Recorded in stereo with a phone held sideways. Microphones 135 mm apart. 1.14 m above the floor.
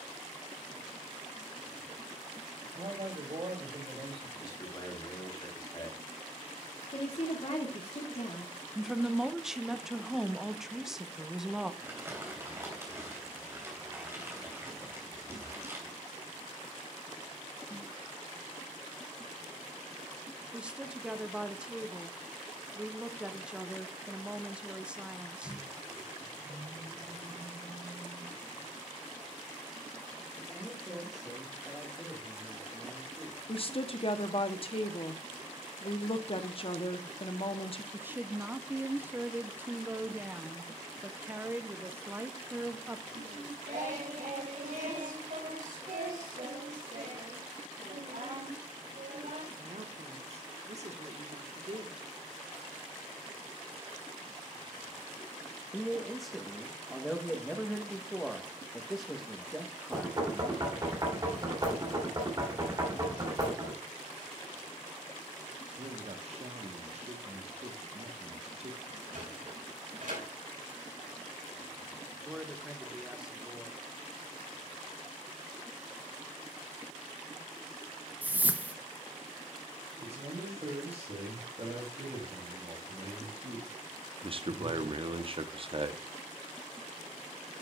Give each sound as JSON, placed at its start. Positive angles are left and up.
{"t": 2.7, "sound": "a man speaking", "side_deg": -50, "distance_m": 2.5}
{"t": 4.4, "sound": "a man speaking", "side_deg": 30, "distance_m": 4.5}
{"t": 6.9, "sound": "a woman speaking", "side_deg": 45, "distance_m": 1.3}
{"t": 8.8, "sound": "a woman speaking", "side_deg": -5, "distance_m": 0.7}
{"t": 11.8, "sound": "crumpling", "side_deg": -20, "distance_m": 3.0}
{"t": 17.7, "sound": "a snare drum", "side_deg": 15, "distance_m": 1.2}
{"t": 20.5, "sound": "a woman speaking", "side_deg": -5, "distance_m": 0.7}
{"t": 25.4, "sound": "a microwave", "side_deg": 30, "distance_m": 5.5}
{"t": 30.4, "sound": "a man speaking", "side_deg": -5, "distance_m": 1.7}
{"t": 33.5, "sound": "a woman speaking", "side_deg": 45, "distance_m": 0.7}
{"t": 37.9, "sound": "a woman speaking", "side_deg": -15, "distance_m": 0.5}
{"t": 43.1, "sound": "singing", "side_deg": -90, "distance_m": 5.5}
{"t": 49.5, "sound": "a woman speaking", "side_deg": -55, "distance_m": 1.2}
{"t": 55.7, "sound": "a man speaking", "side_deg": 0, "distance_m": 0.9}
{"t": 59.9, "sound": "knocking", "side_deg": -30, "distance_m": 3.0}
{"t": 65.8, "sound": "a man speaking", "side_deg": -50, "distance_m": 1.2}
{"t": 68.9, "sound": "a sliding door", "side_deg": -70, "distance_m": 6.0}
{"t": 72.2, "sound": "a man speaking", "side_deg": -5, "distance_m": 1.1}
{"t": 78.2, "sound": "a whoosh", "side_deg": -10, "distance_m": 0.6}
{"t": 80.0, "sound": "a man speaking", "side_deg": -50, "distance_m": 2.5}
{"t": 84.2, "sound": "a man speaking", "side_deg": -40, "distance_m": 0.8}